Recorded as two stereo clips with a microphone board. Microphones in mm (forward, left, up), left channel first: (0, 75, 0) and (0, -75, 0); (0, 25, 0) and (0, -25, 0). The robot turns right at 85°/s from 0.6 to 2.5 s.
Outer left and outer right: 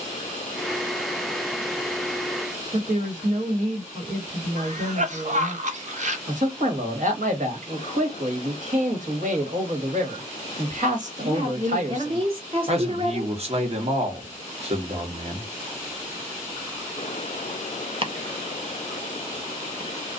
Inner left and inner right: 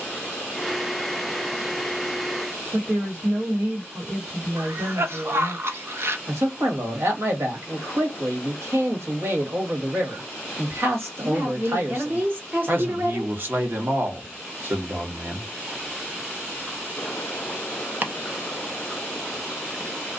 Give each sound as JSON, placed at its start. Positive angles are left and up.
{"t": 2.7, "sound": "a woman speaking", "side_deg": -65, "distance_m": 1.3}
{"t": 4.6, "sound": "a cough", "side_deg": -60, "distance_m": 0.5}
{"t": 6.3, "sound": "a man speaking", "side_deg": -65, "distance_m": 1.4}
{"t": 11.2, "sound": "a woman speaking", "side_deg": -45, "distance_m": 1.0}
{"t": 12.7, "sound": "a man speaking", "side_deg": -50, "distance_m": 1.1}
{"t": 18.0, "sound": "chopping", "side_deg": -40, "distance_m": 0.5}